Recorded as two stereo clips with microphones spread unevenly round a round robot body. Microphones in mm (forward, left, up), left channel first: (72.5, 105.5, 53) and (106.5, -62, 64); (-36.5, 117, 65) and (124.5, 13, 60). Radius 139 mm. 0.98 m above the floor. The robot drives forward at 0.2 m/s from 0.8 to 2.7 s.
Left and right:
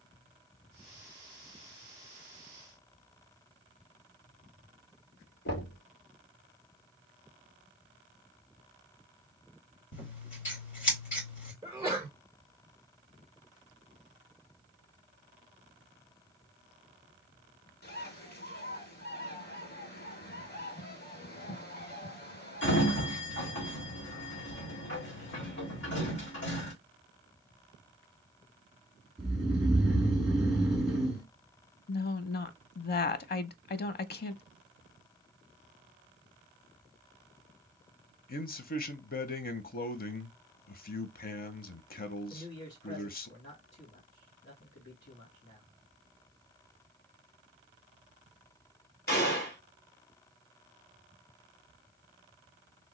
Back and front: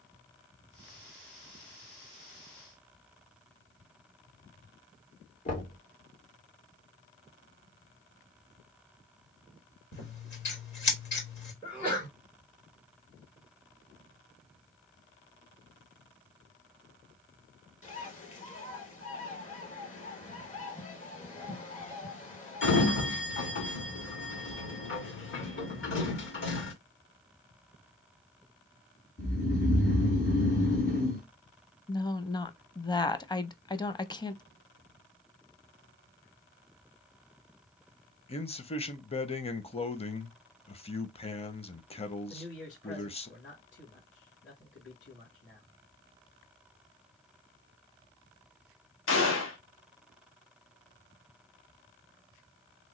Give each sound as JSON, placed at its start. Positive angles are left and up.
{"t": 5.5, "sound": "knocking", "azimuth_deg": 95, "distance_m": 1.9}
{"t": 9.9, "sound": "scissors", "azimuth_deg": 125, "distance_m": 1.8}
{"t": 11.6, "sound": "a sneeze", "azimuth_deg": -150, "distance_m": 1.7}
{"t": 17.8, "sound": "a bird", "azimuth_deg": 95, "distance_m": 2.0}
{"t": 22.6, "sound": "a sliding door", "azimuth_deg": 130, "distance_m": 1.3}
{"t": 29.2, "sound": "snoring", "azimuth_deg": -155, "distance_m": 1.1}
{"t": 31.9, "sound": "a woman speaking", "azimuth_deg": 75, "distance_m": 0.6}
{"t": 38.3, "sound": "a man speaking", "azimuth_deg": 90, "distance_m": 0.7}
{"t": 42.3, "sound": "a man speaking", "azimuth_deg": 125, "distance_m": 1.6}
{"t": 49.1, "sound": "a gunshot", "azimuth_deg": 160, "distance_m": 0.7}